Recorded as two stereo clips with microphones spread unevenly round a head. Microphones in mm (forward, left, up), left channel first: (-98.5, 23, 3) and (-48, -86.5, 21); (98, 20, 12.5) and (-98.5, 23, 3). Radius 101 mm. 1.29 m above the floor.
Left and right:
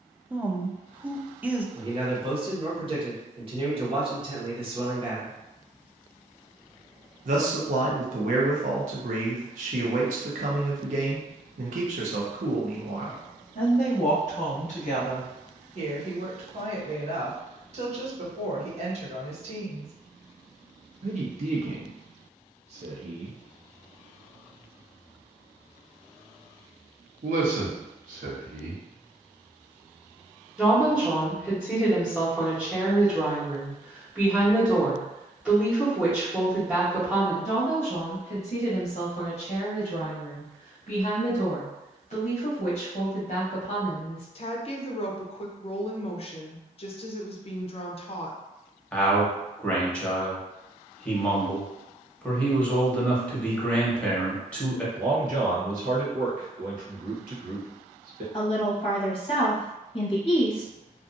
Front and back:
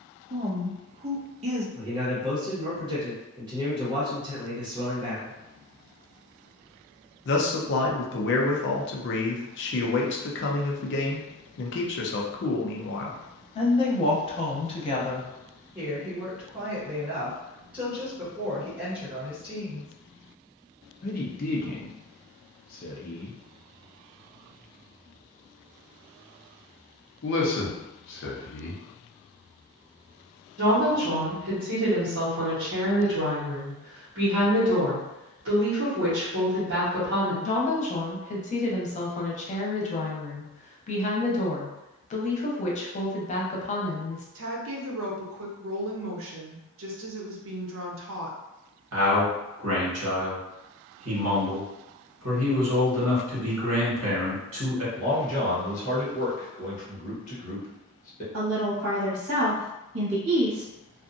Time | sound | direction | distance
0.3 | a woman speaking | 150° right | 0.5 m
1.8 | a man speaking | 110° right | 1.1 m
7.2 | a man speaking | 35° right | 0.6 m
13.6 | a woman speaking | 65° left | 0.8 m
15.8 | a woman speaking | 95° right | 1.4 m
21.0 | a man speaking | 35° right | 0.7 m
27.2 | a man speaking | 30° right | 0.8 m
30.6 | a woman speaking | 160° right | 1.1 m
37.5 | a woman speaking | 55° left | 0.8 m
44.4 | a woman speaking | 160° left | 0.7 m
48.9 | a man speaking | 165° right | 1.2 m
55.0 | a man speaking | 60° right | 1.1 m
58.3 | a woman speaking | 170° left | 0.9 m